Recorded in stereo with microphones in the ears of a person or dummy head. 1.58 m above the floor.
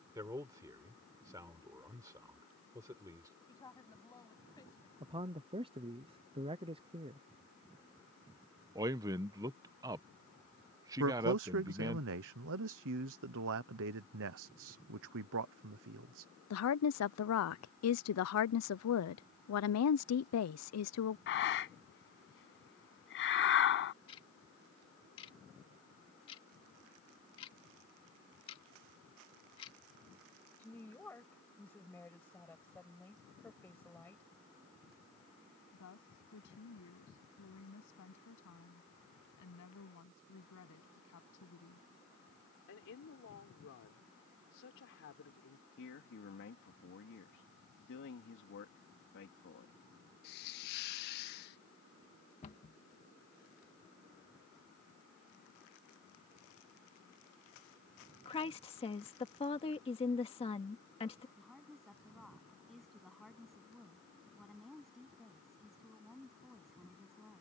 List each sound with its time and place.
0.1 s a man speaking: 15° right (ahead or behind)
3.5 s a woman speaking: 15° left (ahead or behind)
5.0 s a man speaking: 20° right (ahead or behind)
8.8 s a man speaking: 20° right (ahead or behind)
11.0 s a man speaking: 65° right (ahead or behind)
16.5 s a woman speaking: 80° left
21.3 s breathing: 60° left (ahead or behind)
24.1 s ticking: 30° left (ahead or behind)
30.6 s a woman speaking: 10° left (ahead or behind)
35.7 s a woman speaking: 80° left
42.7 s a woman speaking: 65° left (ahead or behind)
45.8 s a man speaking: 60° left (ahead or behind)
50.2 s a hiss: 55° left (ahead or behind)
52.4 s a cupboard door: 35° left (ahead or behind)
58.2 s a woman speaking: 25° left (ahead or behind)
61.4 s a woman speaking: centre (ahead or behind)